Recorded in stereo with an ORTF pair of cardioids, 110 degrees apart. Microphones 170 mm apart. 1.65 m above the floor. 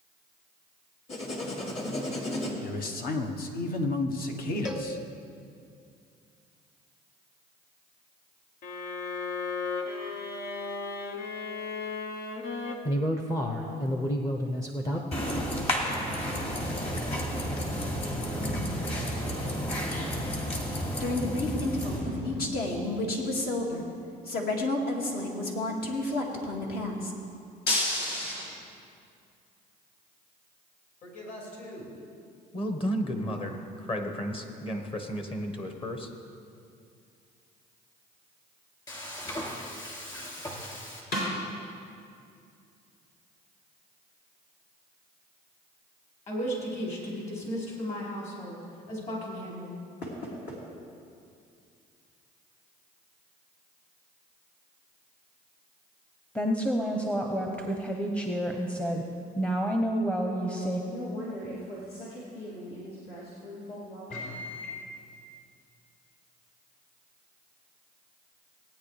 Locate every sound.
1.1 s writing: 40° left, 2 m
2.6 s a man speaking: 60° left, 1.2 m
4.7 s a cowbell: 5° right, 0.8 m
8.6 s a violin: 65° left, 1.0 m
12.8 s a man speaking: 25° left, 0.9 m
15.1 s ticking: 40° left, 3 m
21.0 s a woman speaking: 65° left, 2 m
27.7 s breaking glass: 70° left, 2.5 m
31.0 s a man speaking: 50° left, 4 m
32.5 s a man speaking: 30° left, 1.4 m
38.9 s frying: 25° left, 2 m
41.1 s a snare drum: 65° left, 5 m
46.3 s a woman speaking: 45° left, 5 m
50.0 s knocking: 65° left, 3 m
56.4 s a woman speaking: 5° left, 0.8 m
60.9 s a woman speaking: 70° left, 3 m
64.1 s a microwave: 50° left, 3.5 m